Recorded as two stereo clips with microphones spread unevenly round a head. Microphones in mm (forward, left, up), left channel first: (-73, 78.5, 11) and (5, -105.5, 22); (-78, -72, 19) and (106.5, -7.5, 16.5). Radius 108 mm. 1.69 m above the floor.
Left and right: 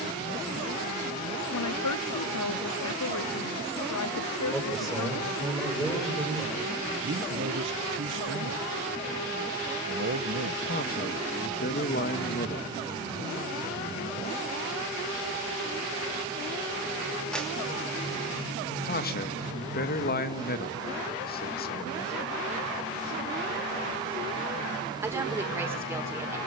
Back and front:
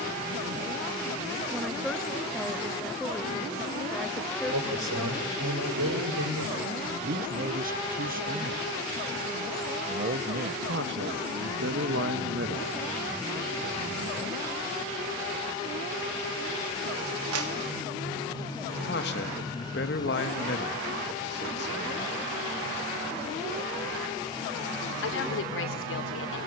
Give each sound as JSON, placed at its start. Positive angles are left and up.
{"t": 1.5, "sound": "a woman speaking", "azimuth_deg": 110, "distance_m": 0.8}
{"t": 4.5, "sound": "a man speaking", "azimuth_deg": 25, "distance_m": 8.0}
{"t": 7.0, "sound": "a man speaking", "azimuth_deg": -25, "distance_m": 1.5}
{"t": 10.6, "sound": "a man speaking", "azimuth_deg": 60, "distance_m": 1.8}
{"t": 17.3, "sound": "a clap", "azimuth_deg": 25, "distance_m": 2.5}
{"t": 18.8, "sound": "a man speaking", "azimuth_deg": 155, "distance_m": 1.9}
{"t": 25.0, "sound": "a woman speaking", "azimuth_deg": -145, "distance_m": 5.5}